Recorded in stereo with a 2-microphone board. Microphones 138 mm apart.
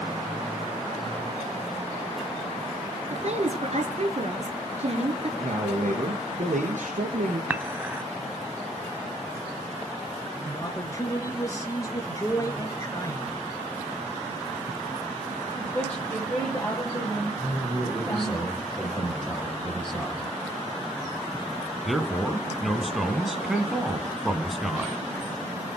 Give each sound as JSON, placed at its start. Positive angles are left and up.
{"t": 3.1, "sound": "a woman speaking", "side_deg": -55, "distance_m": 4.0}
{"t": 5.4, "sound": "a man speaking", "side_deg": -65, "distance_m": 4.0}
{"t": 7.5, "sound": "dishes clattering", "side_deg": -15, "distance_m": 0.9}
{"t": 10.5, "sound": "a man speaking", "side_deg": 25, "distance_m": 3.0}
{"t": 15.6, "sound": "a woman speaking", "side_deg": 10, "distance_m": 7.5}
{"t": 17.4, "sound": "a man speaking", "side_deg": 5, "distance_m": 9.5}
{"t": 21.9, "sound": "a man speaking", "side_deg": -5, "distance_m": 1.8}